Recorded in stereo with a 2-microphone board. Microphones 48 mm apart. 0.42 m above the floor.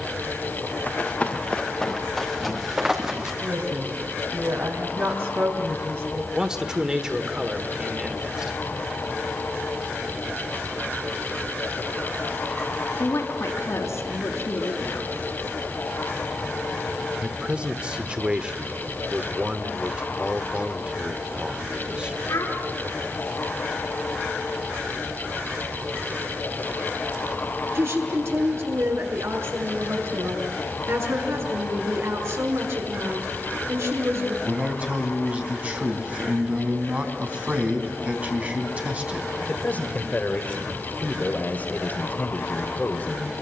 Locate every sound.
0.9 s running footsteps: 30° left (ahead or behind), 3 m; by 3.3 s 20° right (ahead or behind), 4 m
3.4 s a woman speaking: 55° right (ahead or behind), 3 m
6.3 s a man speaking: 15° right (ahead or behind), 1.4 m
13.0 s a woman speaking: 75° left (ahead or behind), 4 m
17.2 s a man speaking: 20° right (ahead or behind), 0.9 m
22.3 s a child speaking: 80° left, 4 m
27.8 s a woman speaking: 65° right (ahead or behind), 6.5 m
34.4 s a man speaking: 30° right (ahead or behind), 3.5 m
39.5 s a man speaking: 35° left (ahead or behind), 1.8 m